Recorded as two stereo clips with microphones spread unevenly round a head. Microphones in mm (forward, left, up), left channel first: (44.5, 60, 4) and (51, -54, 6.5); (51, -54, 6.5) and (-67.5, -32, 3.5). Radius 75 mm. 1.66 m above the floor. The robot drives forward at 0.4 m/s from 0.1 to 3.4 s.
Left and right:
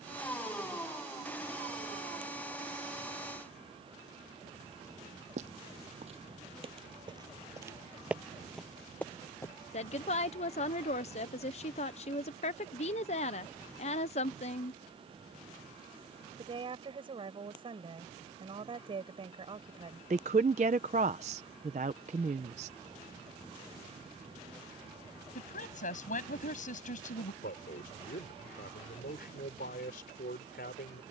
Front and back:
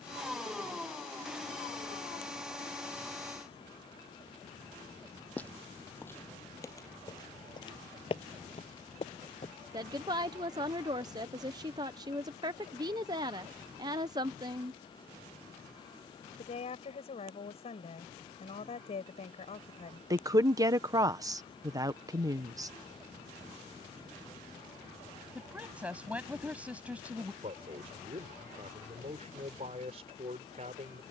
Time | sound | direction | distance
5.4 | footsteps | 85° right | ?
9.7 | a woman speaking | 110° left | ?
16.4 | a woman speaking | 45° right | ?
20.1 | a woman speaking | 130° right | ?
25.4 | a woman speaking | 85° left | ?
27.4 | a man speaking | 115° left | ?